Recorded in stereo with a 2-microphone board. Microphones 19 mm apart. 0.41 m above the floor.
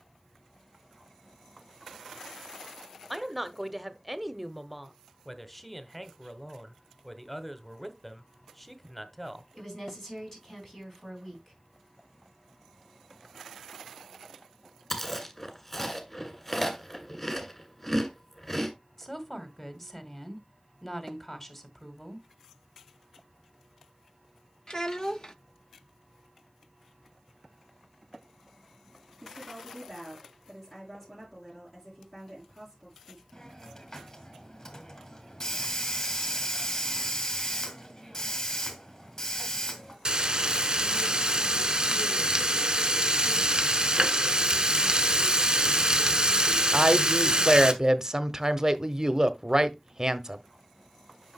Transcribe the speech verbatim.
I am not going to have any new Mama. Whether she and Hank were alone, or the others were with them, she could not tell. It was necessary to camp here for a week. So far good, said Anne, nodding cautious approval. Mommy? Mister Baldy bowed, but his eyebrows went up a little as if he found it impossible to keep. I declare, Bibbs, sometime lately you look right handsome.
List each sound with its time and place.
3.1 s a woman speaking: centre (ahead or behind), 0.8 m
5.2 s a man speaking: 10° left (ahead or behind), 1.0 m
9.5 s a woman speaking: 15° left (ahead or behind), 4 m
14.9 s chewing: 15° left (ahead or behind), 2.0 m
19.0 s a woman speaking: 20° left (ahead or behind), 1.5 m
24.7 s a child speaking: 35° left (ahead or behind), 0.9 m
29.2 s a woman speaking: 15° left (ahead or behind), 6 m
33.3 s a hiss: 35° left (ahead or behind), 2.5 m
40.0 s frying: 40° right (ahead or behind), 1.1 m
46.7 s a woman speaking: 25° right (ahead or behind), 0.8 m